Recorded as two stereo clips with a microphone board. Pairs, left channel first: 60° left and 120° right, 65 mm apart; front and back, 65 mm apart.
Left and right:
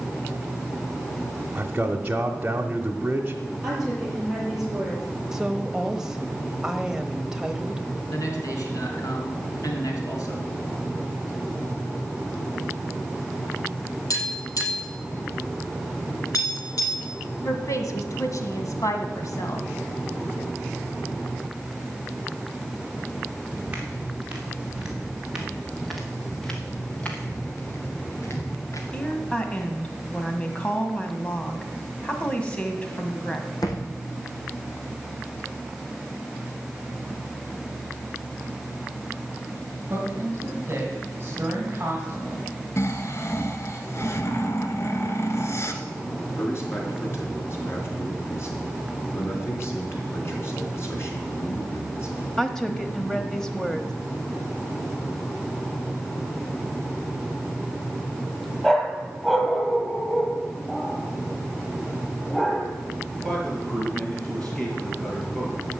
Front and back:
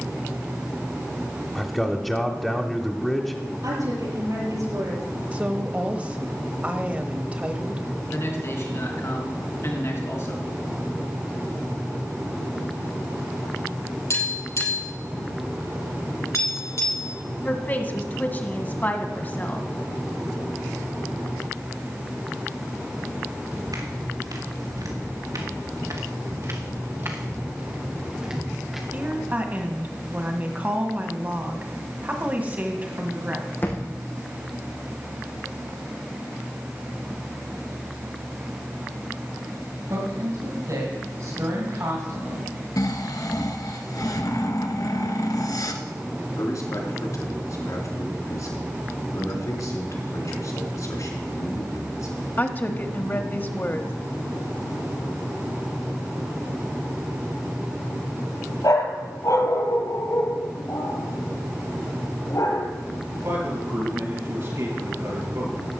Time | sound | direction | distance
1.6 | a man speaking | 85° right | 1.0 m
3.6 | a woman speaking | 160° left | 6 m
5.3 | a woman speaking | straight behind | 1.0 m
8.1 | a man speaking | 40° left | 3.5 m
14.1 | tapping | 40° left | 5 m
17.4 | a woman speaking | 55° left | 1.7 m
23.5 | footsteps | 175° left | 4 m
28.9 | a woman speaking | 125° left | 2 m
33.6 | a thud | 55° left | 3 m
39.9 | a woman speaking | 165° right | 2.5 m
42.8 | snoring | 20° left | 1.4 m
46.4 | a man speaking | 20° left | 3.5 m
52.4 | a woman speaking | 15° right | 1.1 m
58.6 | a dog barking | 25° right | 1.7 m
63.2 | a man speaking | 140° left | 4.5 m